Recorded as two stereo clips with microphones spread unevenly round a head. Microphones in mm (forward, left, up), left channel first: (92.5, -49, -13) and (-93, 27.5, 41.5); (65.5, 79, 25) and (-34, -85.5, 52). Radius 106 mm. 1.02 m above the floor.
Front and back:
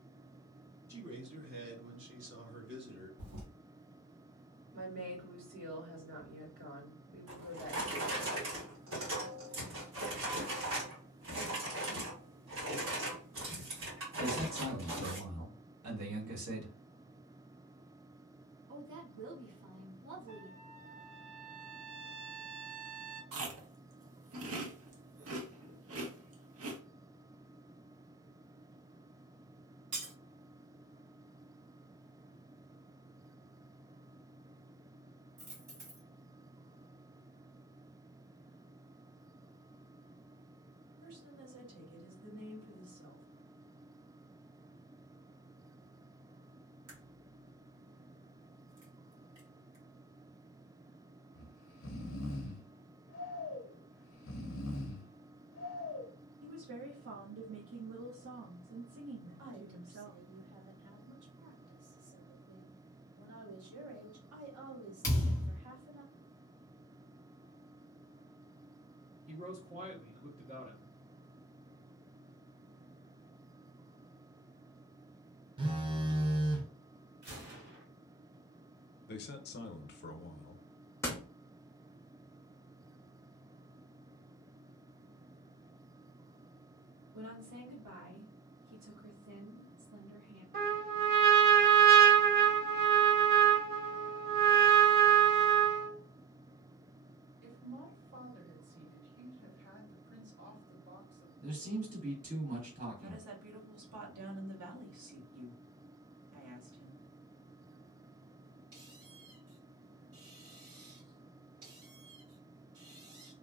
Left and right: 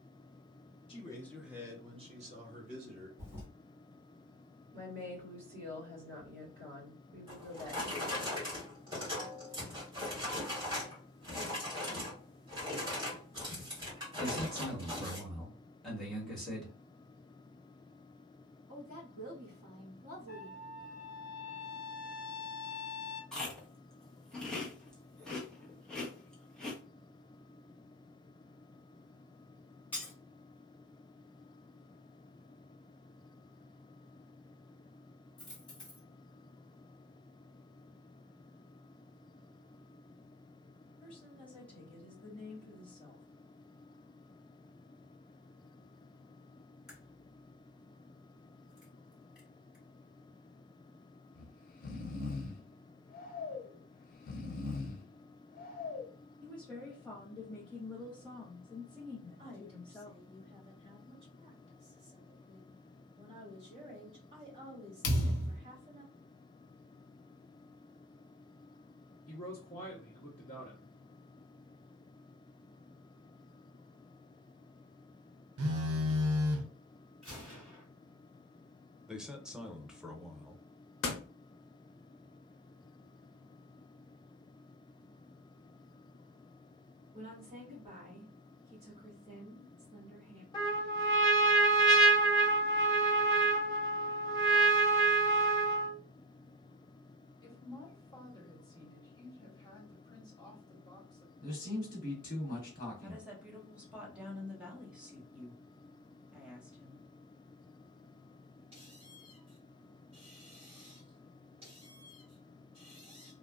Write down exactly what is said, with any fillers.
She raised her head when she saw her visitor. My maid, Lucille, has not yet gone. We will go back here. They sat silent for a while, and the Yunker said, "Oh, that will be fine. Lovely." Person, as I take it, is the name for the self. Very fond of making little songs and singing them I to himself. You haven't had much practice, said the Queen. When I was your age, I always sang for half an hour. He rose quietly and looked about him. They sat silent for a while. When I was saying goodbye, he took her thin, slender hand. If my father had seen it, he'd have had the prince off the box. Of there seems to be too much talking. How does that beautiful spot down in the valley suit you? I asked him.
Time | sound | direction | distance
0.9 | a man speaking | 65° left | 0.9 m
3.2 | a toilet flushing | 160° left | 1.1 m
4.7 | a woman speaking | 165° right | 2 m
7.3 | a drawer | 170° left | 2 m
14.2 | a man speaking | 145° left | 1.4 m
18.7 | a woman speaking | 170° right | 1.4 m
20.3 | a trumpet | 105° left | 0.8 m
23.3 | chewing | 140° left | 0.8 m
29.9 | breaking glass | 145° left | 1.5 m
35.4 | a dropped coin | 130° left | 1.6 m
41.0 | a woman speaking | 140° left | 1.4 m
46.9 | a crack | 145° left | 1.6 m
51.4 | snoring | 10° left | 0.6 m
56.4 | a woman speaking | 135° left | 0.6 m
59.4 | a woman speaking | 175° left | 1.8 m
65.0 | a thud | 55° left | 0.9 m
69.3 | a man speaking | 100° left | 0.9 m
75.6 | a phone buzzing | 135° right | 0.5 m
77.2 | a gunshot | 150° left | 1.6 m
79.1 | a man speaking | 30° right | 0.6 m
81.0 | a door slam | 55° left | 0.8 m
87.1 | a woman speaking | 175° left | 1.2 m
90.5 | a trumpet | 110° left | 0.8 m
97.4 | a woman speaking | 120° left | 1.3 m
101.4 | a man speaking | 100° left | 1.2 m
103.0 | a woman speaking | 150° left | 1.1 m
108.7 | a squeak | 175° left | 1.8 m